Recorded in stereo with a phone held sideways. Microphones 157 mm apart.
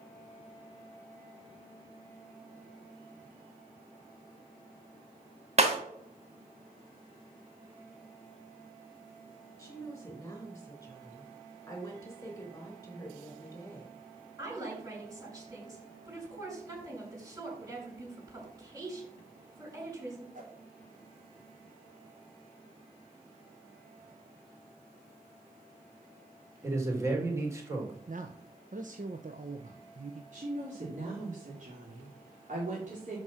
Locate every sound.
5.6 s breaking glass: 45° right (ahead or behind), 2.5 m
9.6 s a woman speaking: 20° left (ahead or behind), 4.5 m
14.4 s a woman speaking: 25° right (ahead or behind), 7 m
20.3 s a whoosh: 60° right (ahead or behind), 4 m
26.6 s a man speaking: 20° right (ahead or behind), 3.5 m
28.1 s a man speaking: 55° right (ahead or behind), 1.0 m
30.3 s a woman speaking: 55° right (ahead or behind), 3.5 m